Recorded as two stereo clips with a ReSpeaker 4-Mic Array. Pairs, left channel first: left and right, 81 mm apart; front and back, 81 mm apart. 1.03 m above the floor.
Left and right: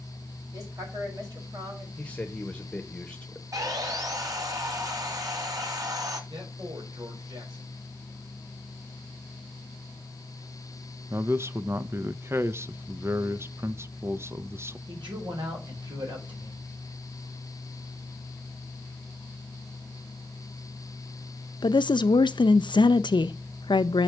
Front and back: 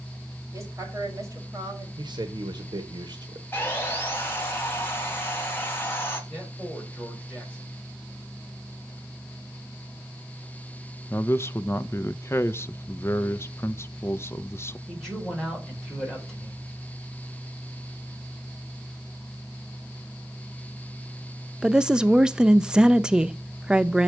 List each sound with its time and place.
0.5 s a woman speaking: 130° right, 3 m
2.0 s a man speaking: 165° left, 0.9 m
3.5 s sawing: 60° right, 1.6 m
6.3 s a man speaking: 70° right, 5 m
11.1 s a man speaking: 45° right, 0.5 m
14.9 s a man speaking: 85° right, 4 m
21.6 s a woman speaking: 100° left, 0.5 m